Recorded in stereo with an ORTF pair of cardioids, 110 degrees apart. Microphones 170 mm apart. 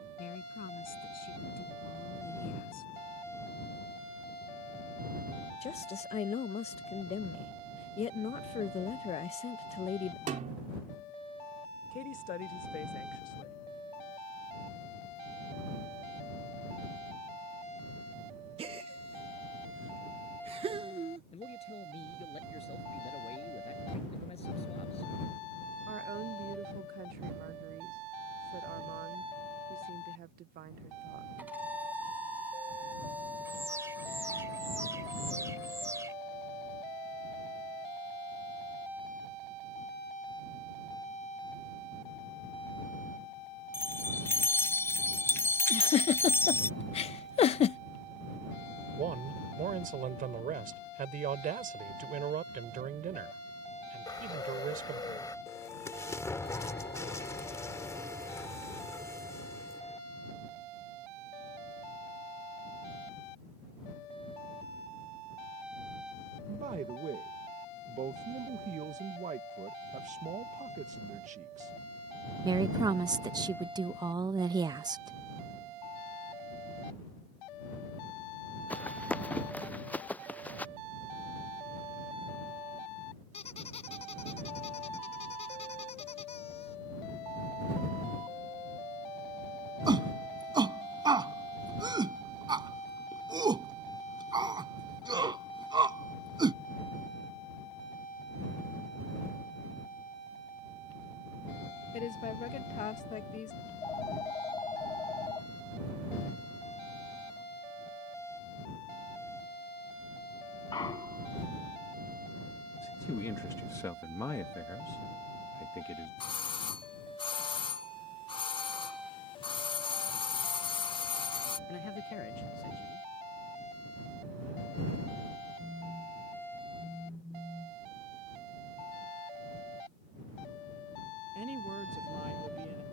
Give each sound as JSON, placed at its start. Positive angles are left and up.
{"t": 0.2, "sound": "a woman speaking", "azimuth_deg": 60}
{"t": 5.6, "sound": "a woman speaking", "azimuth_deg": 40}
{"t": 10.3, "sound": "a snare drum", "azimuth_deg": -45}
{"t": 11.9, "sound": "a woman speaking", "azimuth_deg": 55}
{"t": 18.6, "sound": "a gasp", "azimuth_deg": -35}
{"t": 21.3, "sound": "a man speaking", "azimuth_deg": 35}
{"t": 25.9, "sound": "a woman speaking", "azimuth_deg": -65}
{"t": 31.4, "sound": "a violin", "azimuth_deg": -10}
{"t": 33.5, "sound": "an alarm", "azimuth_deg": -15}
{"t": 43.7, "sound": "a bell", "azimuth_deg": 15}
{"t": 45.7, "sound": "a giggle", "azimuth_deg": 40}
{"t": 49.0, "sound": "a man speaking", "azimuth_deg": -55}
{"t": 54.1, "sound": "a bird", "azimuth_deg": 25}
{"t": 55.5, "sound": "an explosion", "azimuth_deg": 15}
{"t": 66.5, "sound": "a man speaking", "azimuth_deg": -45}
{"t": 72.4, "sound": "a woman speaking", "azimuth_deg": -25}
{"t": 78.7, "sound": "running footsteps", "azimuth_deg": 10}
{"t": 83.3, "sound": "a squeak", "azimuth_deg": 40}
{"t": 89.9, "sound": "a shout", "azimuth_deg": -25}
{"t": 101.9, "sound": "a woman speaking", "azimuth_deg": 50}
{"t": 103.6, "sound": "a phone ringing", "azimuth_deg": 20}
{"t": 110.7, "sound": "a clunk", "azimuth_deg": 25}
{"t": 112.8, "sound": "a man speaking", "azimuth_deg": 20}
{"t": 116.2, "sound": "a doorbell", "azimuth_deg": 30}
{"t": 121.7, "sound": "a man speaking", "azimuth_deg": 65}
{"t": 125.6, "sound": "a phone buzzing", "azimuth_deg": 0}
{"t": 131.3, "sound": "a woman speaking", "azimuth_deg": -40}